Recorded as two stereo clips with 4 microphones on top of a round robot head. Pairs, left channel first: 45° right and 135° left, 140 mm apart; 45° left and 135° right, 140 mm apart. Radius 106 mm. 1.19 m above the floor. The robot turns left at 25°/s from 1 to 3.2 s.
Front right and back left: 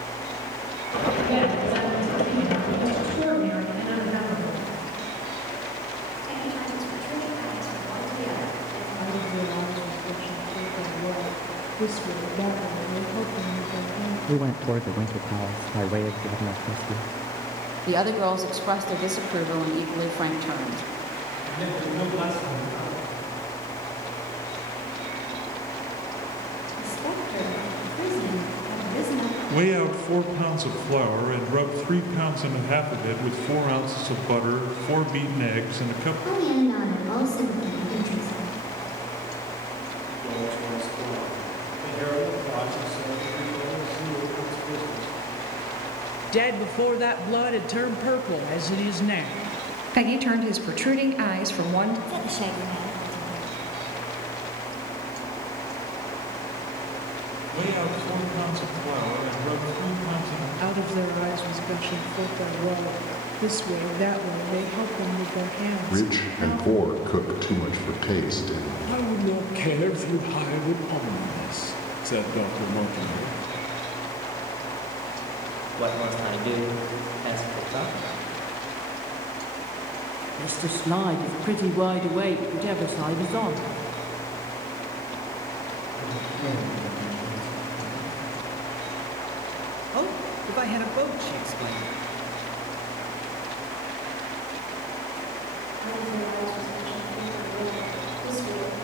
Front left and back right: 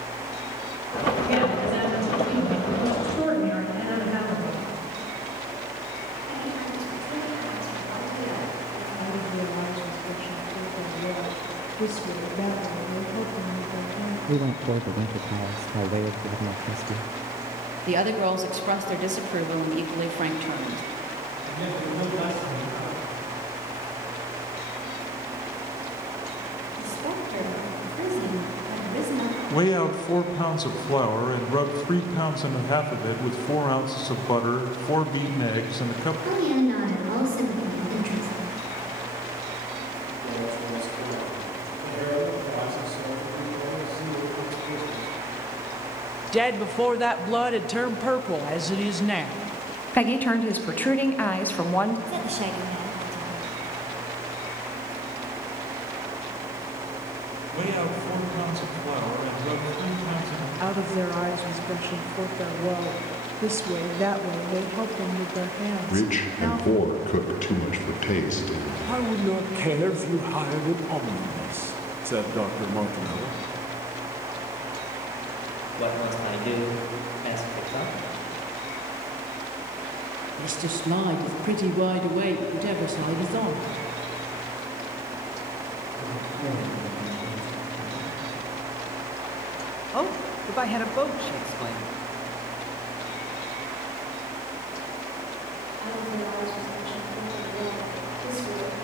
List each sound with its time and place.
1.2 s a woman speaking: 160° right, 6.5 m; by 4.6 s 150° left, 6.5 m
6.3 s a woman speaking: 135° right, 5.5 m
9.0 s a woman speaking: 10° left, 1.4 m
14.3 s a man speaking: 150° right, 0.6 m
17.9 s a woman speaking: 165° right, 1.4 m
21.4 s a man speaking: 135° right, 5.5 m
26.8 s a woman speaking: 95° right, 2.5 m
29.5 s a man speaking: 110° left, 1.0 m
36.2 s a woman speaking: 110° right, 3.5 m
40.1 s a man speaking: 140° right, 3.5 m
46.3 s a woman speaking: 45° right, 0.6 m
49.9 s a woman speaking: 125° left, 1.1 m
52.1 s a woman speaking: 175° right, 1.7 m
57.5 s a man speaking: straight behind, 2 m
60.6 s a woman speaking: 155° left, 1.3 m
65.9 s a man speaking: 15° left, 1.4 m
68.9 s a man speaking: 60° right, 1.2 m
75.8 s a man speaking: 85° left, 2 m
80.4 s a woman speaking: 150° right, 1.2 m
86.0 s a man speaking: 65° right, 5 m
89.9 s a man speaking: 125° left, 1.0 m
95.8 s a woman speaking: 170° left, 3 m